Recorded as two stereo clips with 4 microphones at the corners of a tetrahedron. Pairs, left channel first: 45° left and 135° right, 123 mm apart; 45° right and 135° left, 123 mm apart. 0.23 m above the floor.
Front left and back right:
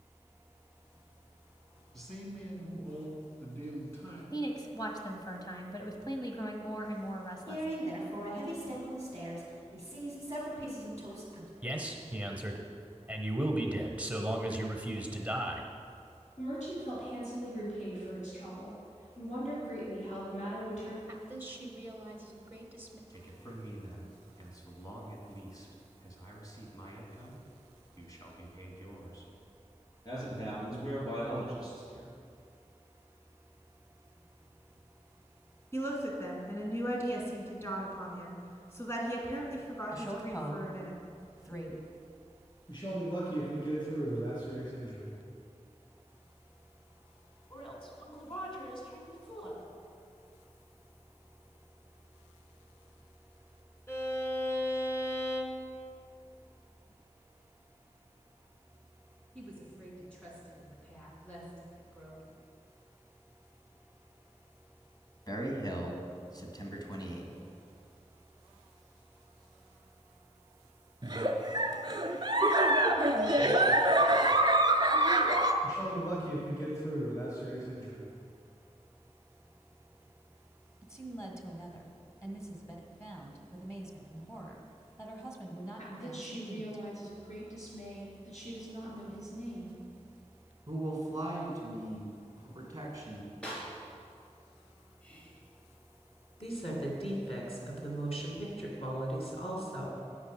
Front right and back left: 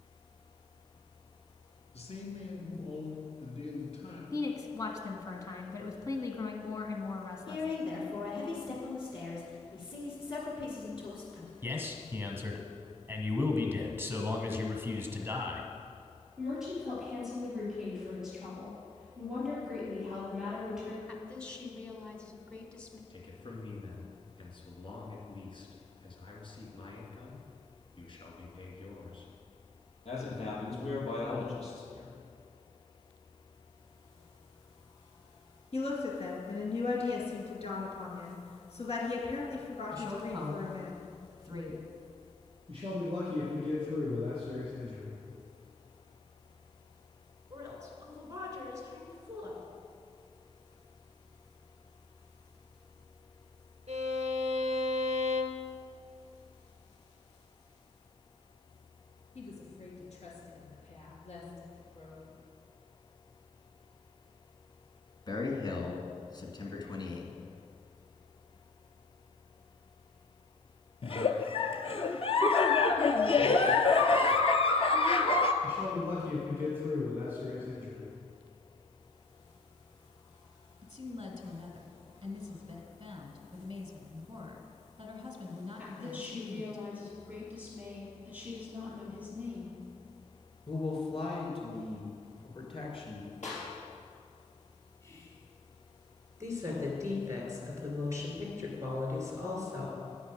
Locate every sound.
1.9 s a man speaking: 45° right, 2 m; by 4.2 s 20° right, 3 m
4.3 s a woman speaking: 5° left, 1.3 m
7.5 s a woman speaking: 80° right, 2.0 m
11.6 s a man speaking: 170° left, 1.0 m
16.4 s a woman speaking: 50° left, 4.5 m
21.1 s a woman speaking: 105° right, 1.0 m
23.1 s a man speaking: 10° right, 2.5 m
30.1 s a man speaking: 15° right, 4.5 m
35.7 s a woman speaking: 20° right, 2.5 m
39.9 s a woman speaking: 95° left, 2 m
42.7 s a man speaking: 95° left, 4.5 m
47.5 s a woman speaking: 80° left, 2.5 m
53.9 s a violin: 115° left, 0.8 m
59.4 s a woman speaking: 35° right, 3 m
65.3 s a man speaking: straight ahead, 1.7 m
71.0 s a giggle: 85° right, 0.7 m
75.6 s a man speaking: 80° left, 1.7 m
80.8 s a woman speaking: 105° left, 1.4 m
85.8 s a woman speaking: 60° left, 3.5 m
90.7 s a man speaking: 80° right, 2.5 m
93.4 s a clap: 35° right, 3.5 m
95.0 s whispering: 20° right, 1.7 m
96.4 s a woman speaking: 75° left, 2.5 m